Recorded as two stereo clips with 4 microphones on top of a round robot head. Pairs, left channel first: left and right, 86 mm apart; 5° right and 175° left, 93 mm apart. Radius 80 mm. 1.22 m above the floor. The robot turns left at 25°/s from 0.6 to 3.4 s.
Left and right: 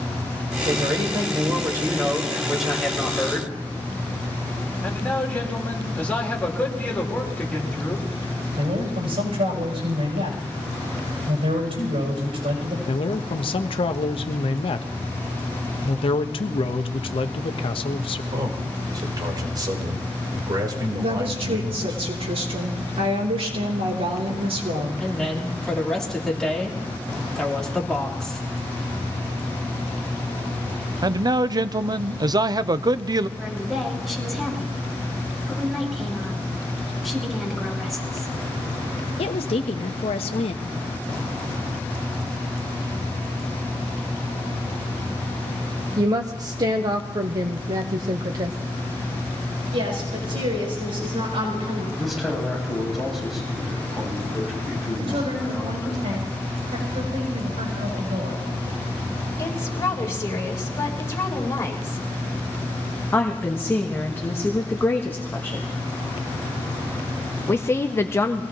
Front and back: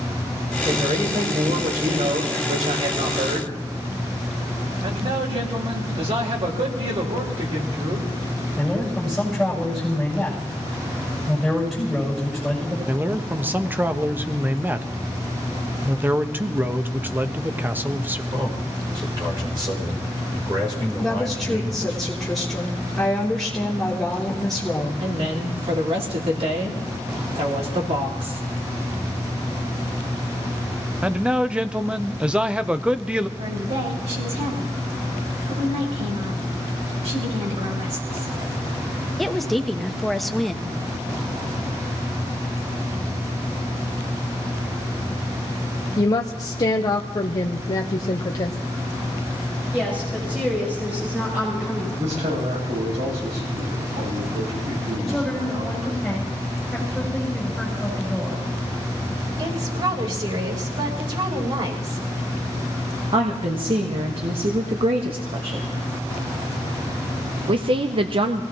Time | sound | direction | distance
0.7 | a man speaking | 125° right | 4.5 m
4.8 | a man speaking | 165° left | 4.5 m
8.6 | a man speaking | 100° right | 8.5 m
12.9 | a man speaking | 105° left | 1.1 m
18.3 | a man speaking | 130° right | 4 m
21.0 | a woman speaking | 90° right | 3.5 m
25.0 | a woman speaking | 175° left | 4 m
31.0 | a man speaking | 110° right | 0.6 m
33.4 | a woman speaking | straight behind | 6 m
39.2 | a woman speaking | 85° left | 1.1 m
46.0 | a woman speaking | 50° right | 0.8 m
49.7 | a woman speaking | 105° right | 5.5 m
52.0 | a man speaking | 175° right | 9.5 m
55.0 | a woman speaking | 95° right | 7.5 m
59.4 | a woman speaking | 145° left | 4.5 m
63.1 | a woman speaking | 155° left | 1.5 m
67.5 | a woman speaking | 150° left | 0.8 m